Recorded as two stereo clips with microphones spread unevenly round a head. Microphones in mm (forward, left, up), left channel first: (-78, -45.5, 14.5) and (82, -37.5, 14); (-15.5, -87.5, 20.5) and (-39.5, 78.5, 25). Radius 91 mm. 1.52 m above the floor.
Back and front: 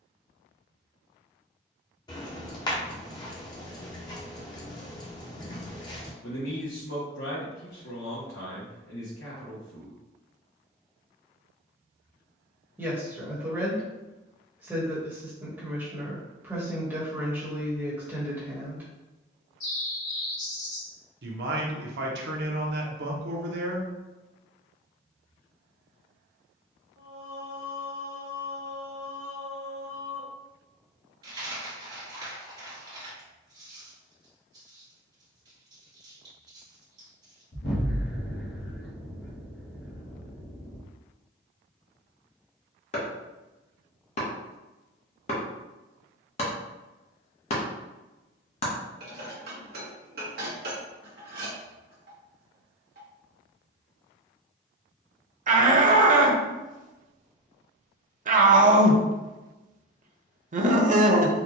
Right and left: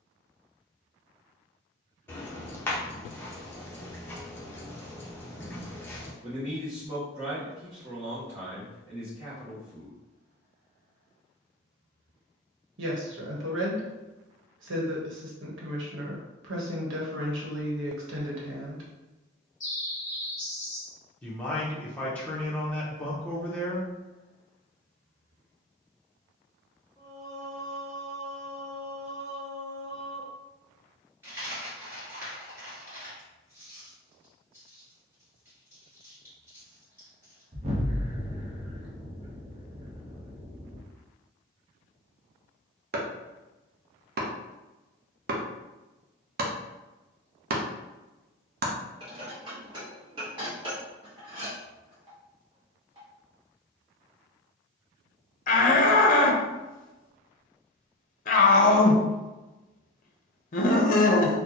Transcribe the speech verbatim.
When the meat is smoke dried, it keeps for a long time and is capital food. Yes, sir. The red said the Assistant Commissioner, pressing deferentially the extended hand. Do you mind if I turn in on that bunk over there? Ah! Ow!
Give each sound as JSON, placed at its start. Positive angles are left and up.
{"t": 2.1, "sound": "ticking", "azimuth_deg": -150, "distance_m": 0.7}
{"t": 6.2, "sound": "a man speaking", "azimuth_deg": 170, "distance_m": 1.1}
{"t": 12.8, "sound": "a woman speaking", "azimuth_deg": 85, "distance_m": 1.1}
{"t": 19.6, "sound": "a bird", "azimuth_deg": -150, "distance_m": 1.8}
{"t": 21.2, "sound": "a man speaking", "azimuth_deg": 0, "distance_m": 0.8}
{"t": 27.0, "sound": "singing", "azimuth_deg": 25, "distance_m": 1.0}
{"t": 31.2, "sound": "a dropped coin", "azimuth_deg": 40, "distance_m": 1.6}
{"t": 37.5, "sound": "an explosion", "azimuth_deg": 150, "distance_m": 1.0}
{"t": 42.9, "sound": "chopping", "azimuth_deg": 125, "distance_m": 0.8}
{"t": 49.0, "sound": "dishes clattering", "azimuth_deg": 35, "distance_m": 1.0}
{"t": 55.5, "sound": "a shout", "azimuth_deg": -35, "distance_m": 0.7}